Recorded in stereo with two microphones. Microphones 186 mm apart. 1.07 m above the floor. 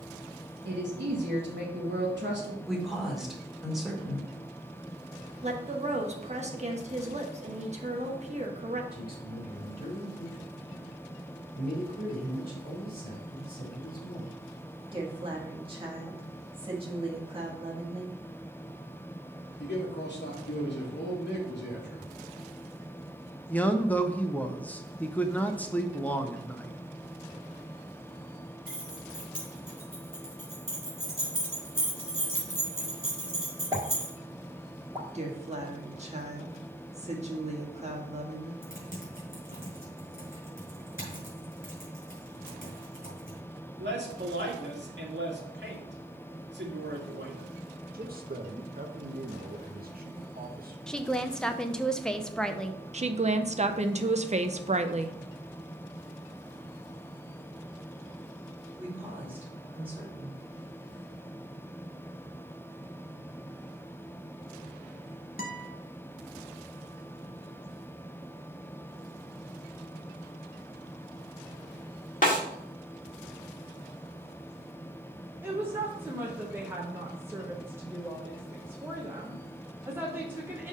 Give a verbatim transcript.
It is easier to make the world trustworthy. We paused, uncertain. Let the rose press against his lips in eternal pure corrections. Dear flattering child, said Julia Cloud lovingly. He came across South Field as if old Nick was after him. Young though he was, he could not sleep long at night. Dear flattering child, said Julia Cloud lovingly. Less politeness and less paint, Signora Dwight. Just then, Captain Nemo was his chief officer. She glanced up into his face brightly. She glanced up into his face brightly. We paused, uncertain. It was not so much that they had not servants to do all these things for them, as that they took an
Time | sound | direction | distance
0.7 | a woman speaking | 65° right (ahead or behind) | 1.5 m
2.7 | a woman speaking | centre (ahead or behind) | 1.7 m
5.4 | a woman speaking | 40° right (ahead or behind) | 1.0 m
8.9 | a man speaking | 55° left (ahead or behind) | 3 m
14.9 | a woman speaking | 30° right (ahead or behind) | 1.3 m
19.6 | a man speaking | 65° left (ahead or behind) | 1.5 m
23.5 | a man speaking | 10° left (ahead or behind) | 0.6 m
28.7 | keys jangling | 50° left (ahead or behind) | 2.5 m
33.7 | a pop | 20° right (ahead or behind) | 1.5 m
35.1 | a woman speaking | 35° right (ahead or behind) | 1.4 m
38.6 | typing on a keyboard | 50° left (ahead or behind) | 3.5 m
43.8 | a man speaking | 70° right (ahead or behind) | 1.7 m
47.9 | a man speaking | 55° right (ahead or behind) | 0.9 m
50.9 | a woman speaking | 5° left (ahead or behind) | 0.6 m
52.9 | a woman speaking | 40° right (ahead or behind) | 0.5 m
58.8 | a woman speaking | 10° right (ahead or behind) | 2.5 m
65.4 | a guitar | 50° left (ahead or behind) | 0.9 m
72.2 | a snare drum | 45° left (ahead or behind) | 1.6 m
75.4 | a woman speaking | 10° right (ahead or behind) | 0.9 m